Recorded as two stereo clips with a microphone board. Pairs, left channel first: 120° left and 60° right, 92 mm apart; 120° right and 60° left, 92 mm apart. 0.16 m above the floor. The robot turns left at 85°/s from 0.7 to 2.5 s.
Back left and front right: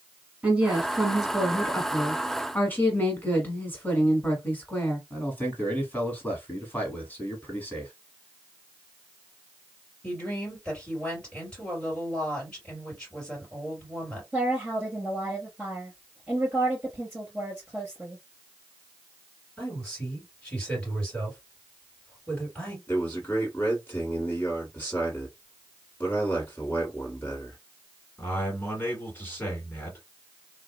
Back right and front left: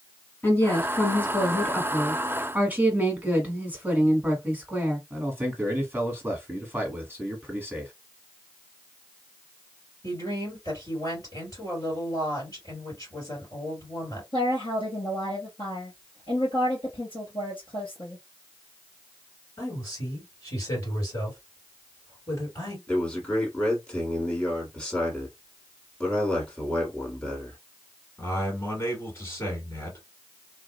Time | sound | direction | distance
0.4 | a woman speaking | 105° right | 1.1 m
5.1 | a man speaking | 85° left | 1.2 m
10.0 | a woman speaking | 165° right | 3 m
14.3 | a woman speaking | 130° right | 3 m
19.6 | a man speaking | 160° right | 3 m
22.9 | a man speaking | 170° left | 1.4 m
28.2 | a man speaking | 170° right | 2.5 m